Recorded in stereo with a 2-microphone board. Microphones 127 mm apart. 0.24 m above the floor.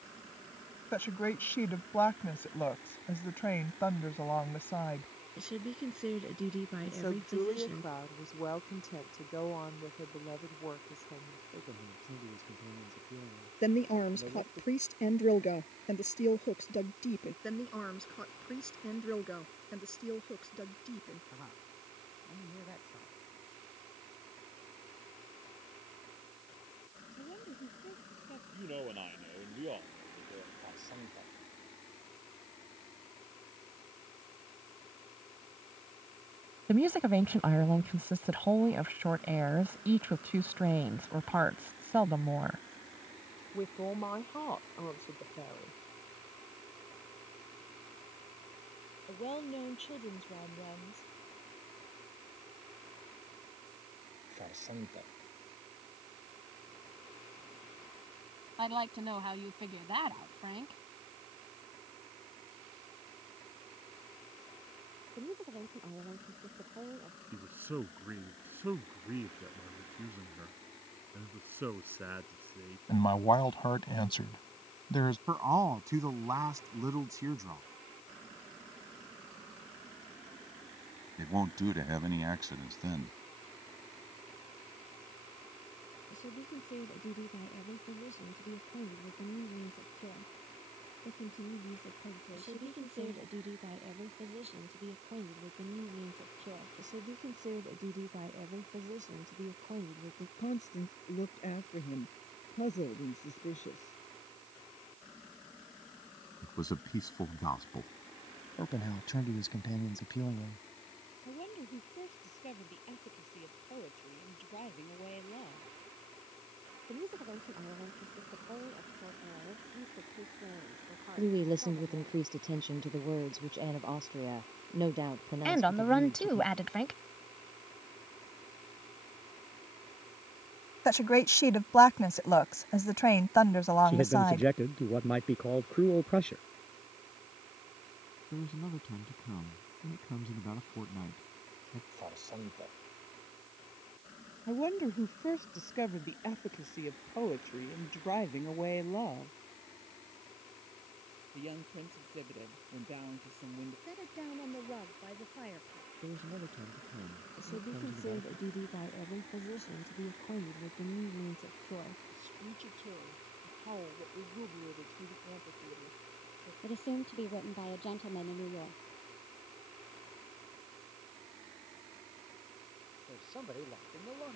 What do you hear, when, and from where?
0.9 s a woman speaking: 15° left (ahead or behind)
5.4 s a woman speaking: 5° right (ahead or behind)
6.8 s a woman speaking: 25° left (ahead or behind)
11.5 s a man speaking: 70° right (ahead or behind)
13.6 s a woman speaking: 75° left (ahead or behind)
17.4 s a woman speaking: 5° left (ahead or behind)
21.3 s a man speaking: 10° right (ahead or behind)
27.2 s a woman speaking: 80° left
28.5 s a man speaking: 65° right (ahead or behind)
30.6 s a man speaking: 85° right
36.7 s a woman speaking: 15° right (ahead or behind)
43.5 s a man speaking: 20° left (ahead or behind)
49.1 s a woman speaking: 60° left (ahead or behind)
54.3 s a man speaking: 70° right (ahead or behind)
58.6 s a woman speaking: 45° right (ahead or behind)
65.2 s a woman speaking: 20° right (ahead or behind)
67.3 s a man speaking: 15° right (ahead or behind)
72.9 s a man speaking: 40° left (ahead or behind)
75.3 s a man speaking: 25° right (ahead or behind)
81.2 s a man speaking: 30° right (ahead or behind)
86.1 s a woman speaking: 75° left (ahead or behind)
92.3 s a woman speaking: 60° right (ahead or behind)
96.8 s a woman speaking: 70° right (ahead or behind)
100.4 s a woman speaking: 70° left (ahead or behind)
106.4 s a man speaking: 30° left (ahead or behind)
108.6 s a man speaking: 30° left (ahead or behind)
111.2 s a woman speaking: 65° left (ahead or behind)
116.9 s a woman speaking: 40° right (ahead or behind)
121.2 s a woman speaking: 35° right (ahead or behind)
125.5 s a woman speaking: 5° left (ahead or behind)
130.8 s a woman speaking: 25° left (ahead or behind)
133.8 s a man speaking: 5° left (ahead or behind)
138.3 s a man speaking: 10° left (ahead or behind)
141.9 s a man speaking: 30° right (ahead or behind)
144.5 s a woman speaking: 25° left (ahead or behind)
151.3 s a woman speaking: 55° right (ahead or behind)
153.9 s a woman speaking: centre (ahead or behind)
156.0 s a man speaking: 75° right (ahead or behind)
157.4 s a woman speaking: 55° left (ahead or behind)
162.1 s a woman speaking: 70° right (ahead or behind)
166.6 s a woman speaking: 50° left (ahead or behind)
173.1 s a man speaking: 5° right (ahead or behind)